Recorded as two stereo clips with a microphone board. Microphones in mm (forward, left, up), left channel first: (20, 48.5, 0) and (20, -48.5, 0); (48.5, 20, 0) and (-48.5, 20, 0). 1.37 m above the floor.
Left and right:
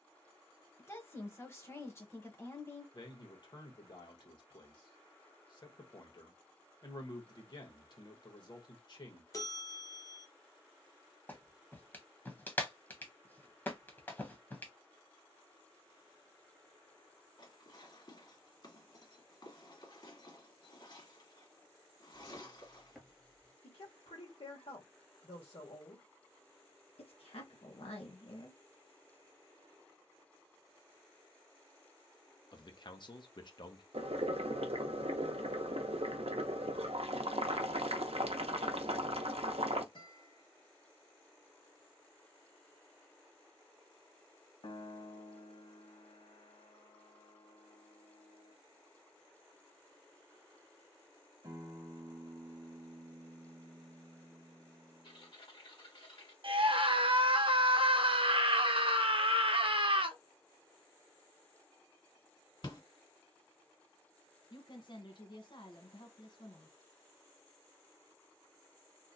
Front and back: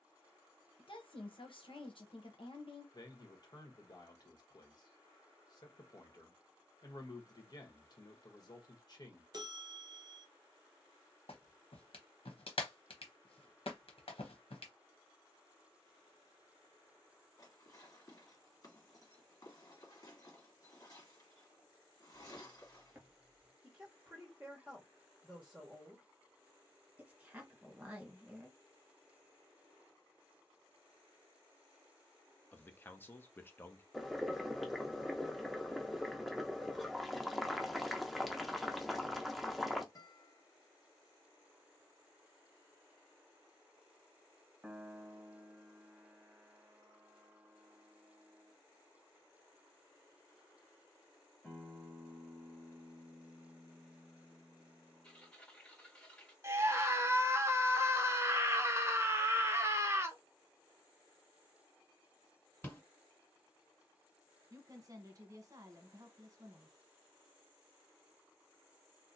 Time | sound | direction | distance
0.8 | a woman speaking | 25° left | 1.1 m
2.9 | a man speaking | 50° left | 1.2 m
9.3 | a bell | 140° left | 0.7 m
11.3 | a clap | 20° left | 1.1 m
17.4 | dishes clattering | 50° left | 1.7 m
22.1 | footsteps | 105° left | 1.9 m
23.6 | a woman speaking | 100° left | 1.3 m
27.0 | a woman speaking | 105° left | 1.7 m
32.5 | a man speaking | 65° left | 0.7 m
33.9 | boiling | 90° right | 0.6 m
40.0 | a guitar | 55° left | 1.8 m
44.6 | a piano | 105° left | 0.5 m
51.4 | a guitar | 80° right | 1.3 m
55.0 | typing on a keyboard | 75° left | 1.5 m
56.4 | a scream | 120° right | 0.8 m
62.6 | a rattle | 65° left | 2 m
64.5 | a woman speaking | 125° left | 1.1 m